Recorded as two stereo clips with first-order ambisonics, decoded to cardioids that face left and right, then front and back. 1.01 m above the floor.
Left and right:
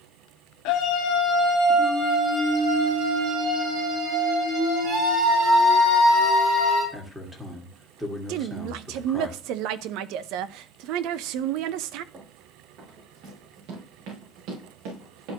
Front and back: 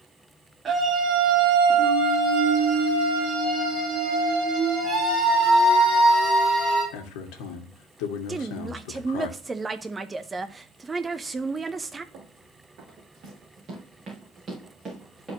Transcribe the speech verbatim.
After a time, there were no sounds. Delighted, most delighted, my dear sir, to find how soon we understand.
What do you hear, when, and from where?
0.7 s a scream: 105° left, 1.3 m; by 6.8 s 120° right, 8.5 m
6.9 s a man speaking: 5° right, 1.9 m
8.3 s a woman speaking: 105° right, 0.6 m
12.1 s running footsteps: 140° right, 3 m; by 15.4 s 105° right, 5 m